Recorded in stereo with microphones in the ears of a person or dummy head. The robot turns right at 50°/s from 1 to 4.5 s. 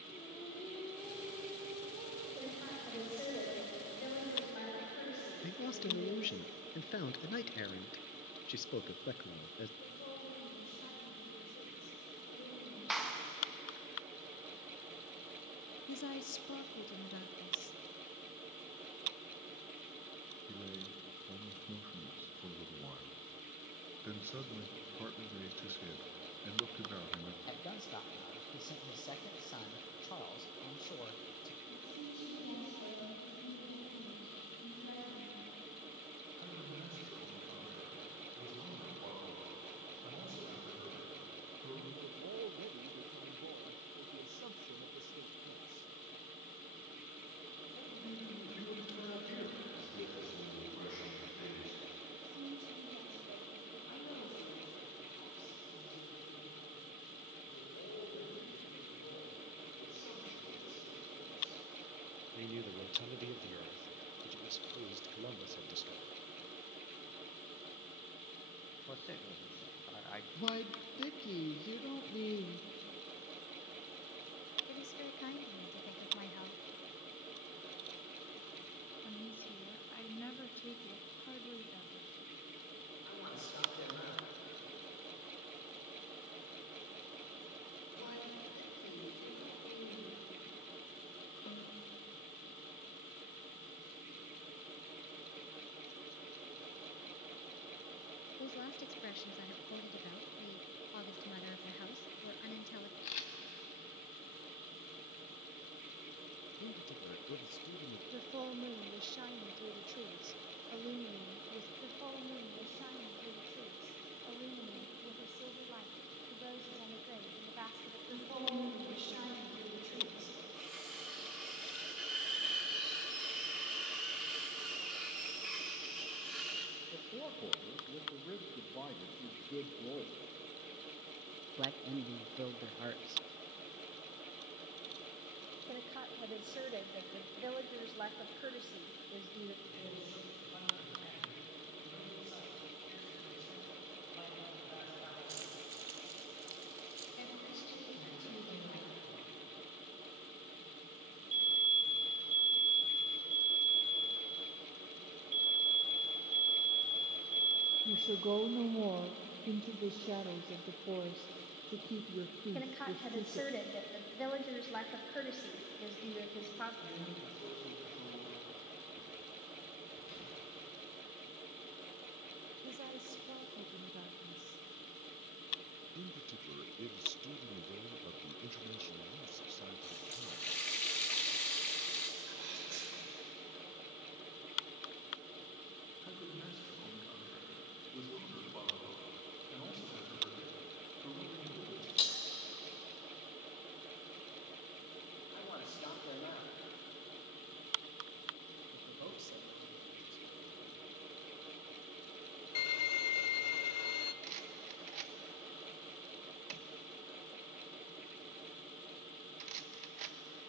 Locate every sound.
0.1 s singing: 175° left, 6 m; by 2.2 s 125° right, 6 m
2.4 s a woman speaking: 25° right, 5 m; by 6.4 s 85° left, 5 m
5.4 s a man speaking: 45° left (ahead or behind), 0.6 m
9.8 s a woman speaking: 40° left (ahead or behind), 4.5 m
12.9 s a clap: 5° right (ahead or behind), 1.5 m
15.9 s a woman speaking: 60° left (ahead or behind), 0.9 m
20.5 s a man speaking: 10° right (ahead or behind), 1.4 m
27.5 s a man speaking: 20° left (ahead or behind), 1.1 m
31.7 s a woman speaking: 80° left, 8.5 m
36.4 s a man speaking: 40° right (ahead or behind), 6.5 m
41.9 s a man speaking: 80° right, 0.6 m
47.8 s a man speaking: 45° left (ahead or behind), 4.5 m
49.8 s a man speaking: 80° left, 9.5 m
52.1 s a woman speaking: 70° right (ahead or behind), 3 m
53.9 s a woman speaking: 55° left (ahead or behind), 3.5 m
57.5 s a man speaking: 50° left (ahead or behind), 6 m
62.4 s a man speaking: 35° right (ahead or behind), 0.9 m
68.9 s a man speaking: 10° left (ahead or behind), 0.8 m
70.3 s a woman speaking: 25° left (ahead or behind), 0.7 m
74.7 s a woman speaking: 50° left (ahead or behind), 0.5 m
79.0 s a woman speaking: 5° left (ahead or behind), 0.6 m
83.0 s a man speaking: 60° left (ahead or behind), 5 m
87.9 s a woman speaking: 80° left, 4 m
91.5 s a snare drum: 30° left (ahead or behind), 2 m
98.4 s a woman speaking: 50° left (ahead or behind), 0.5 m
103.0 s a camera shutter: 40° left (ahead or behind), 1.9 m
106.6 s a man speaking: 80° left, 0.5 m
108.1 s a woman speaking: 25° right (ahead or behind), 0.6 m
111.8 s a woman speaking: 20° right (ahead or behind), 1.9 m
118.1 s a woman speaking: 35° right (ahead or behind), 5.5 m
120.6 s cutlery clinking: centre (ahead or behind), 1.9 m
126.9 s a man speaking: 5° left (ahead or behind), 1.3 m
131.6 s a man speaking: 20° right (ahead or behind), 0.5 m
135.7 s a woman speaking: 25° right (ahead or behind), 0.9 m
139.7 s a man speaking: 5° left (ahead or behind), 9 m
145.3 s keys jangling: 15° right (ahead or behind), 1.3 m
147.2 s a woman speaking: 55° left (ahead or behind), 6.5 m
151.3 s a fire alarm: 40° right (ahead or behind), 1.7 m
157.8 s a woman speaking: 25° right (ahead or behind), 0.8 m
162.5 s a woman speaking: centre (ahead or behind), 2 m
166.8 s a drawer: 50° left (ahead or behind), 6 m
172.6 s a woman speaking: 40° right (ahead or behind), 1.0 m
175.9 s a man speaking: 35° right (ahead or behind), 0.5 m
179.8 s a running tap: 5° left (ahead or behind), 1.8 m
182.2 s a sneeze: 75° right (ahead or behind), 4 m
186.0 s a man speaking: 5° right (ahead or behind), 3 m
192.0 s breaking glass: 35° left (ahead or behind), 2 m
195.3 s a man speaking: 30° left (ahead or behind), 2.5 m
198.7 s a man speaking: 85° right, 2 m
202.6 s a violin: 70° left (ahead or behind), 0.5 m
204.2 s a rattle: 40° right (ahead or behind), 1.2 m